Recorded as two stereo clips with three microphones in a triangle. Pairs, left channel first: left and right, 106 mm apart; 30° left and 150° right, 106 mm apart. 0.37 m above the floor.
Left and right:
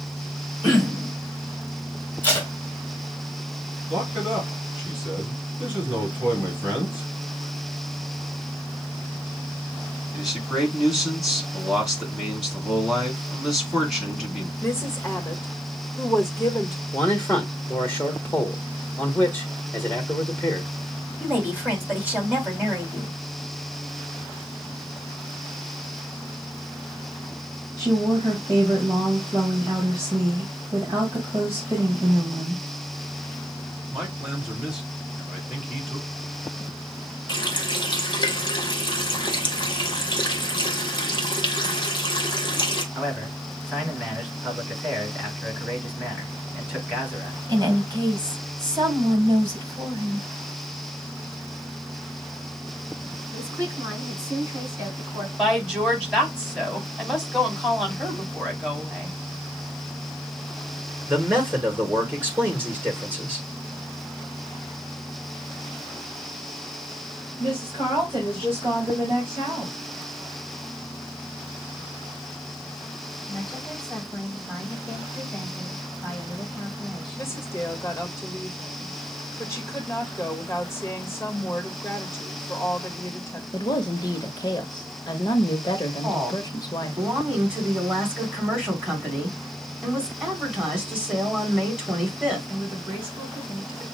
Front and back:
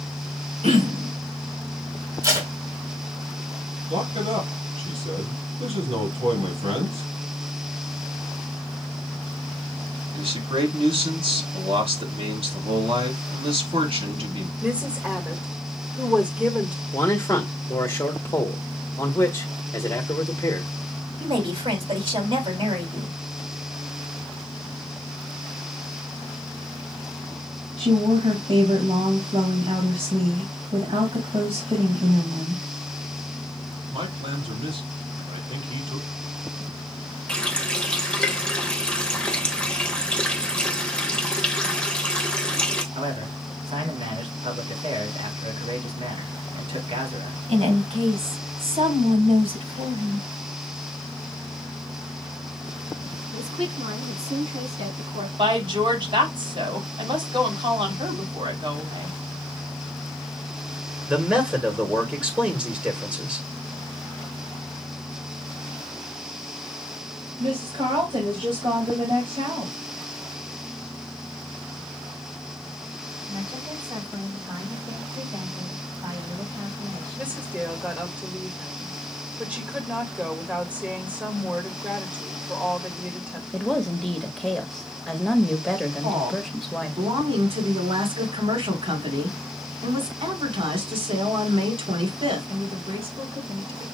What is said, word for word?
Lock it up, she said. This is no toy, my friends. It is a grave nuisance, a loss that means the whole life, a misfortune to be... Missus Abbott, who was given... One in front bore a short pole, on which, as it afterwards appeared... You may be friends, but he shall never marry you. She wore her favorite long, flowing outer sleeve, without the close-fitting inner one. My plans are missing. I think he took... However, Simon managed public affairs after a courageous manner, and took Gazara. In any case, someone knows it for him. His quick mind had soon traced out the court. By George, that's so. I must go and call on her before I go away. The method of the work explains these differences. Missus Carlton has just gone to the next house. Much of their suffering might have been prevented by a little calculation. Missus Dale got up to leave him, but she could not go without saying some word of gratitude for all that he had attempted. It was indeed a chaos, as none knew better than Paul, Miss Bertram's wife. Belonging to the Alaska Commercial Company, and was advertised to sail on May twenty-fifth. And with a graceful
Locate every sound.
0.6 s throat clearing: 160° right, 4 m
2.2 s tape being pulled: 160° left, 1.6 m
3.9 s a man speaking: 170° right, 4.5 m
10.1 s a man speaking: 175° right, 3.5 m
14.6 s a woman speaking: 140° left, 1.7 m
16.9 s a man speaking: 40° left, 1.4 m
21.2 s a woman speaking: 160° right, 2.5 m
27.8 s a woman speaking: 150° right, 2.5 m
33.9 s a man speaking: 170° right, 4.5 m
37.3 s a running tap: 105° left, 0.7 m
43.0 s a man speaking: 170° right, 4 m
47.5 s a woman speaking: 140° right, 2.0 m
53.3 s a woman speaking: 150° right, 3.5 m
55.4 s a woman speaking: 175° right, 3 m
61.1 s a man speaking: 90° right, 1.3 m
67.4 s a woman speaking: 155° right, 2.5 m
73.3 s a woman speaking: 170° left, 2.5 m
77.2 s a woman speaking: 140° left, 1.7 m
83.5 s a woman speaking: 115° left, 1.1 m
86.0 s a woman speaking: 170° right, 3.5 m
92.5 s a woman speaking: 170° right, 3.5 m